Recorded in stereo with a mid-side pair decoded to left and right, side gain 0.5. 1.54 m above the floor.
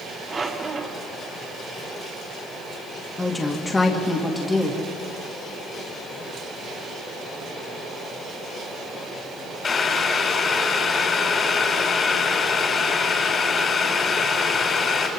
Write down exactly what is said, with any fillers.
Hojo tried to think what to do.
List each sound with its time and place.
0.3 s a squeak: 35° right, 2.5 m
3.2 s a woman speaking: 25° left, 2.5 m
9.6 s boiling: 45° left, 4 m